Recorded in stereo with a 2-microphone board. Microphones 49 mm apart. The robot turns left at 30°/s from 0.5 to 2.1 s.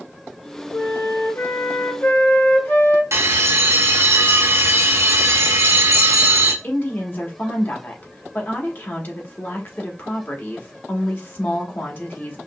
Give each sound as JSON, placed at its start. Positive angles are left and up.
{"t": 0.7, "sound": "a flute", "azimuth_deg": 110, "distance_m": 1.4}
{"t": 3.1, "sound": "a bell", "side_deg": -65, "distance_m": 0.9}
{"t": 6.6, "sound": "a woman speaking", "side_deg": 45, "distance_m": 1.4}